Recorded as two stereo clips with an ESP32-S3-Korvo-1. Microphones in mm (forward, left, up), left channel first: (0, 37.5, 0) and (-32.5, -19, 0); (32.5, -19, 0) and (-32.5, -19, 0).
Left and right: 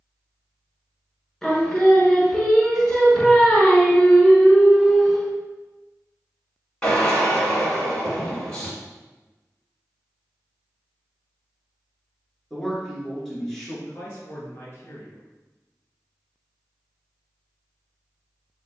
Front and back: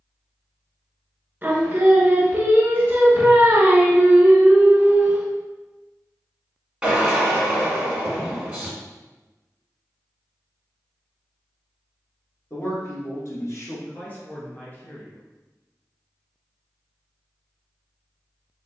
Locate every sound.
1.4 s singing: 135° left, 1.1 m
6.8 s a drill: 115° left, 1.5 m
12.5 s a man speaking: 25° right, 1.9 m
13.9 s a man speaking: 45° left, 1.7 m